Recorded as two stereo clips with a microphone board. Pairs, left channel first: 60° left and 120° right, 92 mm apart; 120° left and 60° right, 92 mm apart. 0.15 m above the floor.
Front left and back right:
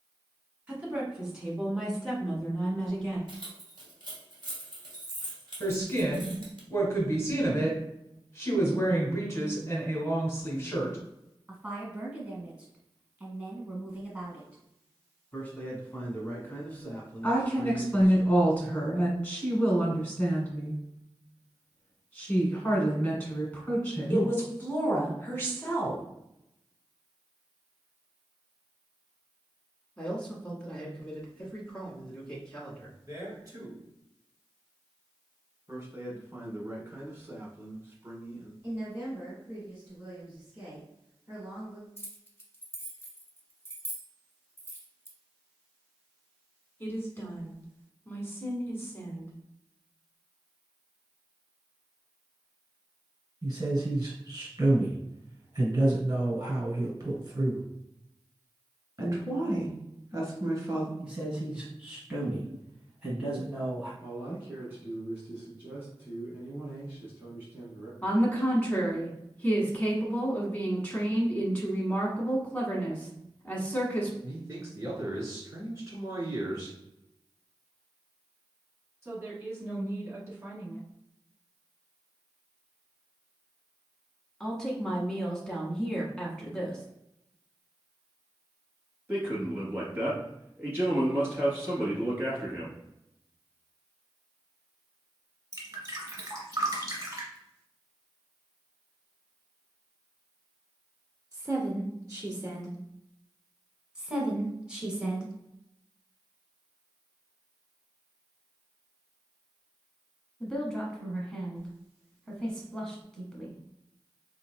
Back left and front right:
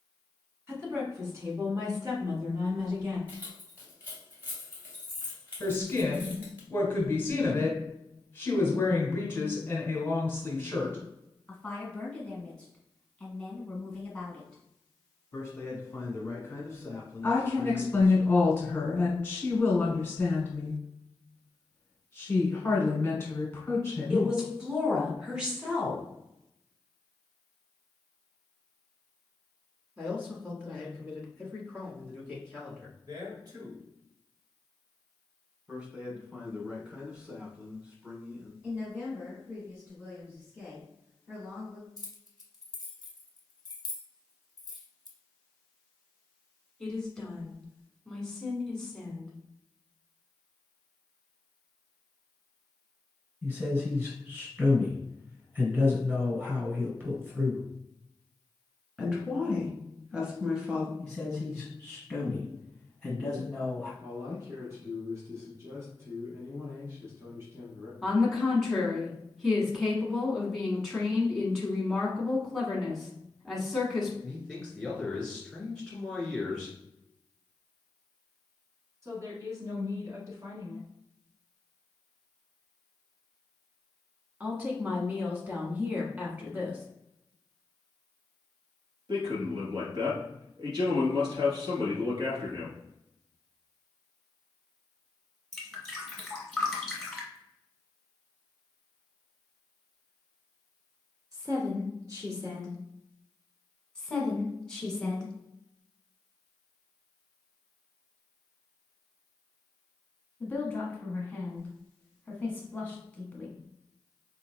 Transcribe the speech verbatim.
At the breakfast table, my stepmother and I met again. Her skin, what could be seen of it, she was wearing breeches and a long sleeve shirt. A fire burned in their midst, and men were moving about it. First, they had to find the right kind of sapling. I can explain it all to her, and she will understand me. She hardly meant to reproach him. It was Flora herself. I also felt that I had committed every crime in the Newgate calendar. There, too. First, they had to find the right kind of sapling, springy and... In November, previous to William's escape, her long look... It is done. My sin is sinned. He says he's stony and doesn't know how he'll pull through. And why? Asked my father. He says he's stony and doesn't know how. All I care to do is to suggest to anyone anxious to understand the record. On the contrary, he is capable of being trained into remarkable cleverness as circus. He thinks the other is strange to my ears. So there is no need of defining it. I'll take my meals down here after this. They couldn't live like that. A gentleman must have somebody to look after him. Seven, she said. Seven, she said. The bill dropped from her hand. Her face flushed deeply.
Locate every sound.
0.7 s a woman speaking: 70° right, 1.5 m; by 3.2 s 20° right, 2.5 m
3.3 s keys jangling: 130° right, 1.5 m
5.6 s a woman speaking: 80° left, 1.3 m
11.5 s a woman speaking: 175° right, 1.3 m
15.3 s a man speaking: 110° left, 1.2 m
17.2 s a woman speaking: 100° left, 1.6 m
24.1 s a woman speaking: 15° left, 1.4 m
30.0 s a man speaking: 10° right, 1.2 m
33.1 s a man speaking: 80° right, 2 m
35.7 s a man speaking: 125° right, 1.2 m
38.6 s a woman speaking: 115° right, 1.7 m
42.0 s keys jangling: 110° left, 1.0 m
46.8 s a woman speaking: 45° left, 1.1 m
53.4 s a man speaking: 120° right, 1.9 m
59.0 s a woman speaking: 140° right, 1.4 m
61.0 s a man speaking: 170° right, 1.4 m
64.0 s a man speaking: 75° right, 1.2 m
68.0 s a woman speaking: 30° left, 1.0 m
74.2 s a man speaking: 150° right, 1.7 m
79.0 s a woman speaking: 80° right, 1.2 m
84.4 s a woman speaking: 15° right, 1.1 m
89.1 s a man speaking: 60° right, 2.0 m
95.5 s dripping: 150° right, 1.3 m
101.3 s a woman speaking: 90° right, 1.6 m
104.0 s a woman speaking: straight behind, 1.0 m
110.4 s a woman speaking: 130° left, 1.1 m